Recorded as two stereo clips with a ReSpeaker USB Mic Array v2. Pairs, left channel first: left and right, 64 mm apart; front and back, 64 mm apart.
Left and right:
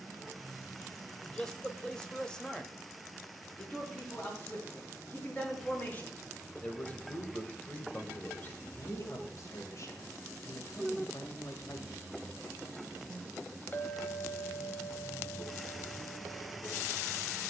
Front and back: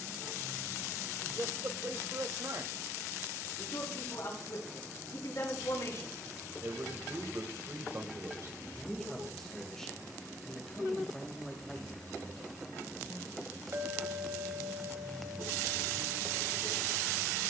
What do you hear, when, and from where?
1.2 s a man speaking: 165° left, 1.5 m
3.6 s a man speaking: 25° left, 5 m
6.6 s a man speaking: 150° left, 2 m
8.7 s a man speaking: 75° left, 2.5 m
13.7 s a clink: 140° left, 1.7 m